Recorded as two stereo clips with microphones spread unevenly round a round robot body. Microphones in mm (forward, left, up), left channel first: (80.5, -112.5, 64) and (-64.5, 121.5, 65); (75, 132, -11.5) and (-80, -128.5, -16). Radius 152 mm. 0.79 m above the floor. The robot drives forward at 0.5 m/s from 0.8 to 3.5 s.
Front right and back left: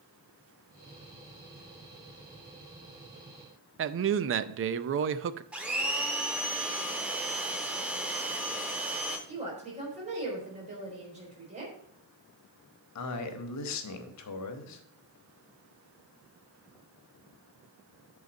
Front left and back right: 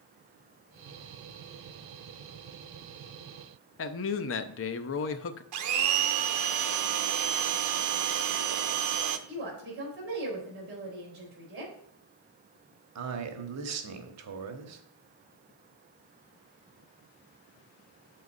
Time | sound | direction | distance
3.8 | a man speaking | 95° left | 0.5 m
5.5 | a blender | 150° right | 0.7 m
9.3 | a woman speaking | 170° right | 4 m
12.9 | a man speaking | 80° right | 1.1 m